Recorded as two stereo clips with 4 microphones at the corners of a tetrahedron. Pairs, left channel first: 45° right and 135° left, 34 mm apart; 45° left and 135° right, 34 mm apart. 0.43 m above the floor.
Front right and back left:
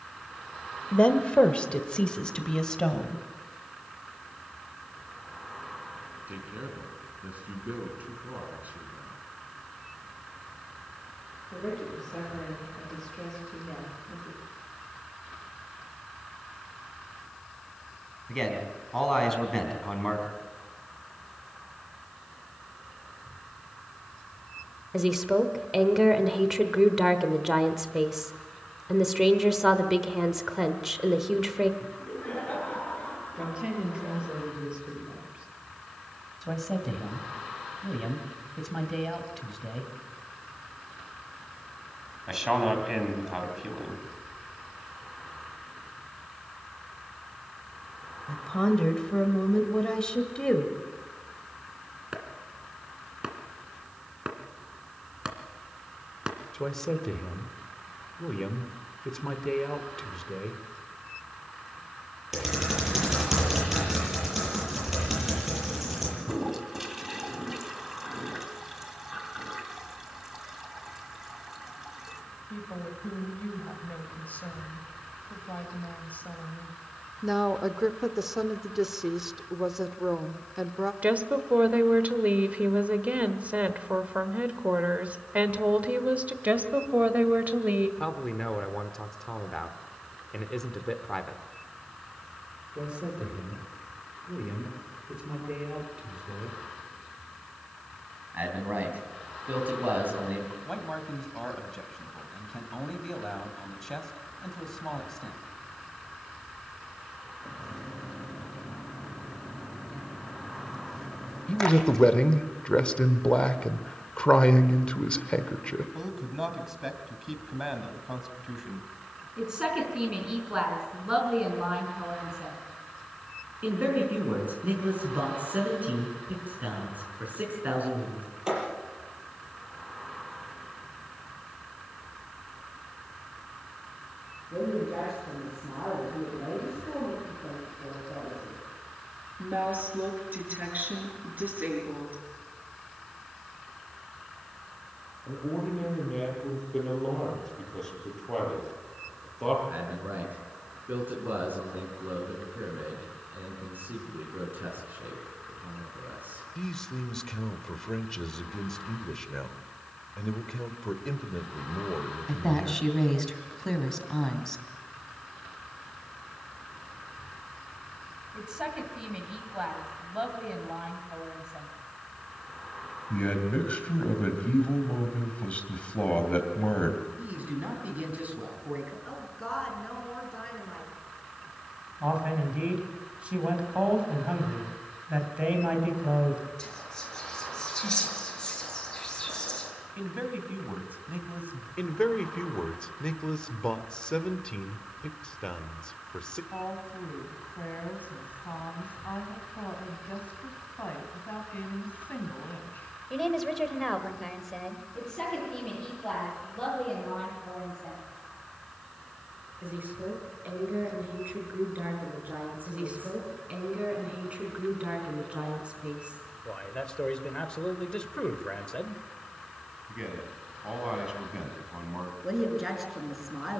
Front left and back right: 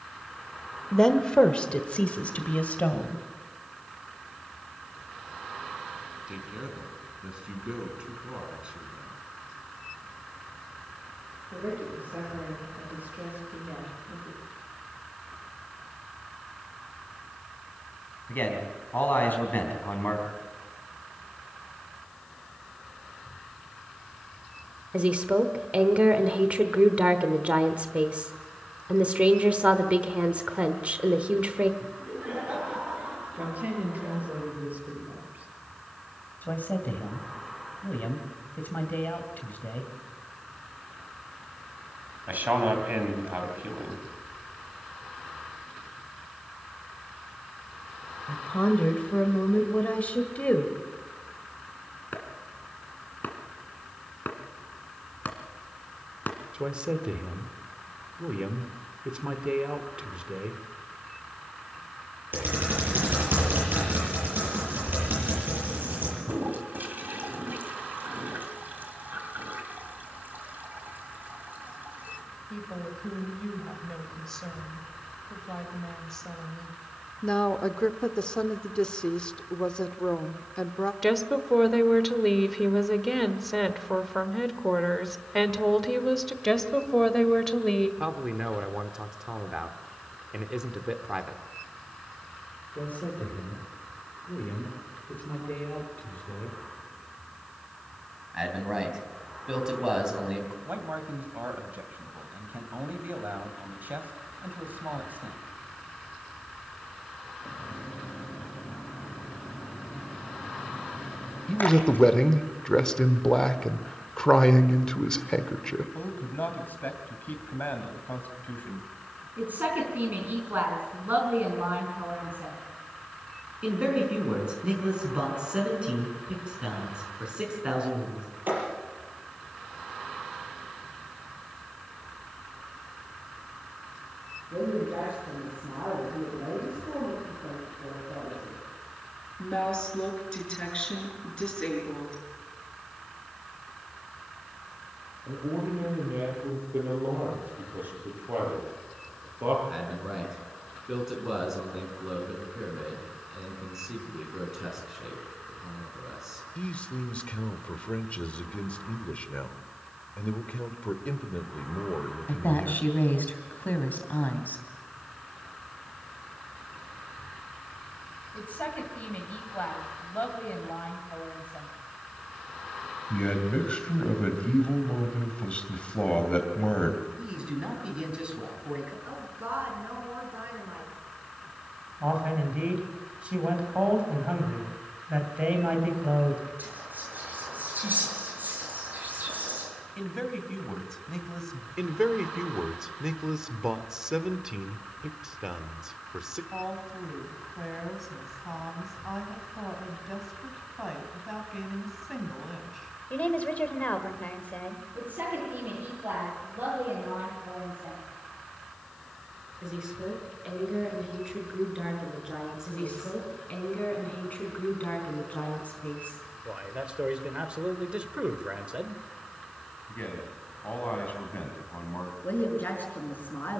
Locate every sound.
0.9 s a woman speaking: 20° right, 1.1 m; by 3.2 s 20° left, 1.9 m
6.3 s a man speaking: 170° left, 4 m
11.5 s a woman speaking: 130° right, 7.5 m
18.3 s a man speaking: 35° left, 3.5 m
24.9 s a woman speaking: 150° right, 1.0 m
31.8 s laughter: 100° right, 4.5 m
33.4 s a woman speaking: 165° right, 7.5 m
36.4 s a man speaking: 45° left, 2.5 m
42.3 s a man speaking: 145° right, 3 m
48.3 s a woman speaking: 15° left, 1.6 m
52.1 s chopping: 70° left, 1.9 m
56.5 s a man speaking: 110° right, 1.4 m
62.3 s typing on a keyboard: 145° right, 9 m
66.2 s a toilet flushing: 145° right, 2.5 m
72.5 s a woman speaking: 30° right, 2.5 m
77.2 s a woman speaking: 65° left, 0.8 m
81.0 s a woman speaking: 135° left, 1.1 m
86.4 s a woman speaking: 125° left, 1.4 m
88.0 s a man speaking: 100° right, 1.0 m
92.8 s a man speaking: 80° left, 6.5 m
98.3 s a man speaking: 160° left, 3.5 m
100.7 s a man speaking: 120° right, 2.5 m
107.5 s a splash: 30° left, 4.5 m
111.5 s a man speaking: 10° right, 1.1 m
116.0 s a man speaking: 55° left, 2.5 m
119.4 s a woman speaking: 160° right, 5 m
123.6 s a man speaking: 170° left, 5.5 m
128.5 s a thud: 160° right, 6 m
134.5 s a woman speaking: 140° right, 8 m
139.4 s a woman speaking: 105° left, 6.5 m
145.3 s a man speaking: 125° right, 8.5 m
149.7 s a man speaking: 150° left, 4 m
156.6 s a man speaking: 20° left, 1.2 m
162.3 s a woman speaking: 30° left, 2.5 m
168.3 s a woman speaking: 70° left, 2.5 m
173.1 s a man speaking: 5° right, 3 m
177.2 s a man speaking: 165° left, 4 m
179.1 s a woman speaking: 120° right, 6 m
182.0 s a man speaking: straight behind, 3.5 m
186.6 s whispering: 115° right, 8.5 m
190.0 s a man speaking: 120° left, 2.5 m
191.8 s a man speaking: 80° right, 1.1 m
196.5 s a woman speaking: 50° right, 3.5 m
203.1 s a woman speaking: 40° left, 1.9 m
204.9 s a woman speaking: 125° right, 9.5 m
209.6 s a woman speaking: 155° left, 6 m
212.7 s a woman speaking: 85° left, 5.5 m
216.4 s a man speaking: 95° right, 1.3 m
219.9 s a man speaking: 70° left, 3 m
222.2 s a woman speaking: 55° left, 4.5 m